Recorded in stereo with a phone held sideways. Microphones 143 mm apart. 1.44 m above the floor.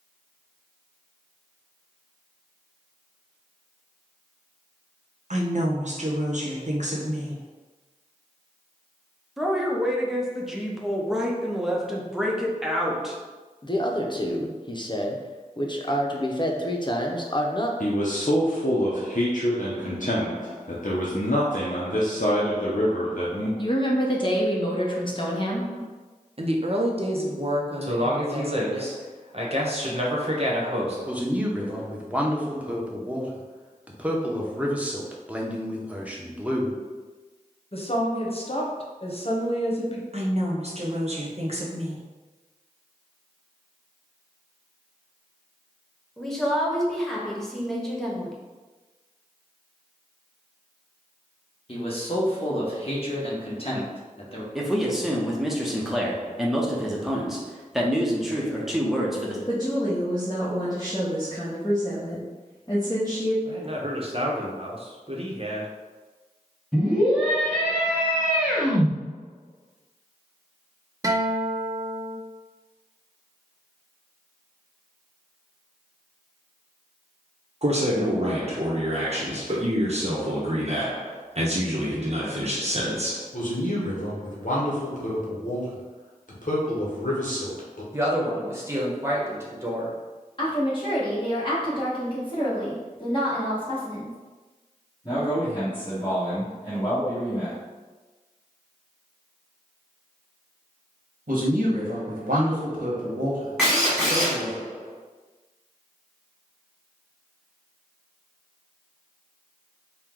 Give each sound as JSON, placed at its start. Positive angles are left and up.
{"t": 5.3, "sound": "a woman speaking", "side_deg": -55, "distance_m": 0.9}
{"t": 9.4, "sound": "a woman speaking", "side_deg": -5, "distance_m": 0.7}
{"t": 13.6, "sound": "a man speaking", "side_deg": 30, "distance_m": 0.6}
{"t": 17.8, "sound": "a man speaking", "side_deg": 65, "distance_m": 0.7}
{"t": 23.6, "sound": "a woman speaking", "side_deg": 35, "distance_m": 0.7}
{"t": 26.4, "sound": "a woman speaking", "side_deg": -40, "distance_m": 0.6}
{"t": 27.8, "sound": "a man speaking", "side_deg": -45, "distance_m": 1.0}
{"t": 31.1, "sound": "a man speaking", "side_deg": -10, "distance_m": 0.7}
{"t": 37.7, "sound": "a woman speaking", "side_deg": 40, "distance_m": 0.8}
{"t": 40.1, "sound": "a woman speaking", "side_deg": -45, "distance_m": 0.9}
{"t": 46.2, "sound": "a woman speaking", "side_deg": 5, "distance_m": 0.9}
{"t": 51.7, "sound": "a man speaking", "side_deg": 40, "distance_m": 1.1}
{"t": 54.5, "sound": "a man speaking", "side_deg": 0, "distance_m": 0.8}
{"t": 59.5, "sound": "a woman speaking", "side_deg": 30, "distance_m": 1.0}
{"t": 63.5, "sound": "a man speaking", "side_deg": -40, "distance_m": 0.8}
{"t": 66.7, "sound": "a scream", "side_deg": 0, "distance_m": 1.1}
{"t": 71.0, "sound": "a guitar", "side_deg": -25, "distance_m": 0.5}
{"t": 77.6, "sound": "a man speaking", "side_deg": -45, "distance_m": 0.8}
{"t": 83.3, "sound": "a man speaking", "side_deg": 60, "distance_m": 1.1}
{"t": 87.9, "sound": "a man speaking", "side_deg": -20, "distance_m": 1.0}
{"t": 90.4, "sound": "a woman speaking", "side_deg": 35, "distance_m": 1.5}
{"t": 95.0, "sound": "a man speaking", "side_deg": 30, "distance_m": 1.7}
{"t": 101.3, "sound": "a man speaking", "side_deg": -75, "distance_m": 1.2}
{"t": 103.6, "sound": "a drill", "side_deg": 0, "distance_m": 1.4}